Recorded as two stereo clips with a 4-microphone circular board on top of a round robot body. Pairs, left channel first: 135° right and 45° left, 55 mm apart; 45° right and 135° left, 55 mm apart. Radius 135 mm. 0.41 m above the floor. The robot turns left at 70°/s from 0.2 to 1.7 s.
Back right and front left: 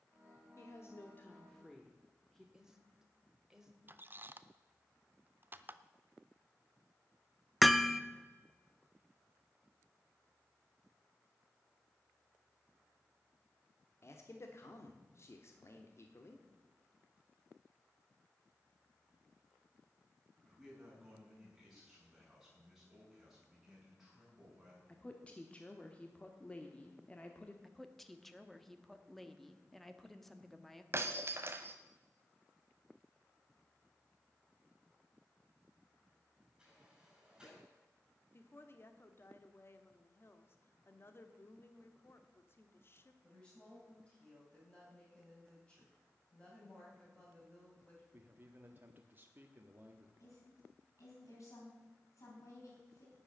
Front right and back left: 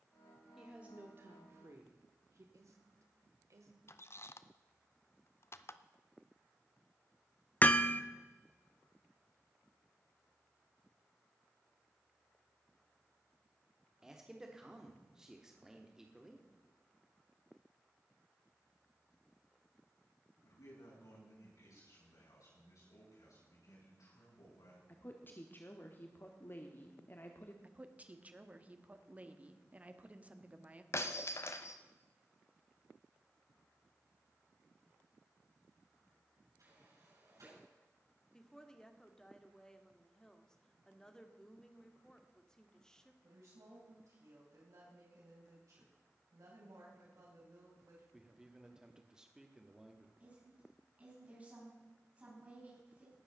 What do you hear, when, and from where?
0.6 s a woman speaking: 145° right, 1.5 m; by 2.4 s 135° left, 1.5 m
2.5 s a woman speaking: 125° left, 2 m
3.9 s a squeak: 10° right, 0.6 m
7.6 s hammering: 45° right, 0.9 m
14.0 s a man speaking: 150° right, 1.5 m
20.4 s a man speaking: 45° right, 6.5 m
24.9 s a woman speaking: 75° right, 1.2 m
27.6 s a woman speaking: 145° left, 1.3 m
30.9 s breaking glass: 5° right, 0.6 m
36.6 s a sliding door: 120° left, 8 m
38.3 s a woman speaking: 120° right, 1.5 m
43.2 s a woman speaking: 155° left, 3.5 m
48.1 s a man speaking: 65° left, 1.4 m
50.2 s a woman speaking: 160° right, 5.5 m